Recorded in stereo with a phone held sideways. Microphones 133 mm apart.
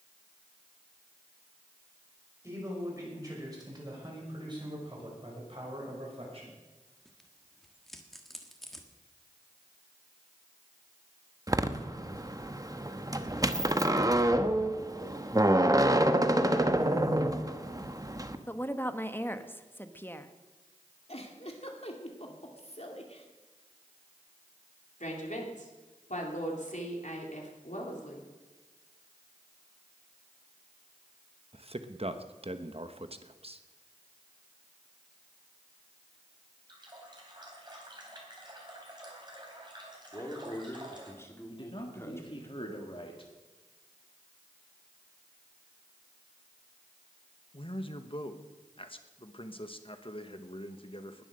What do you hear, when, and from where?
2.4 s a man speaking: 20° right (ahead or behind), 5.5 m; by 6.5 s 45° right (ahead or behind), 6 m
7.0 s tearing paper: centre (ahead or behind), 1.4 m
11.5 s a door slam: 25° right (ahead or behind), 0.8 m
18.5 s a woman speaking: 15° left (ahead or behind), 1.0 m
21.1 s a giggle: 50° left (ahead or behind), 1.9 m
25.0 s a woman speaking: 65° left (ahead or behind), 3 m
31.5 s a man speaking: 45° right (ahead or behind), 1.0 m
36.7 s a running tap: 35° right (ahead or behind), 4 m
40.1 s a man speaking: 20° left (ahead or behind), 2.5 m
41.5 s a man speaking: 40° left (ahead or behind), 1.7 m
47.5 s a man speaking: 40° left (ahead or behind), 1.1 m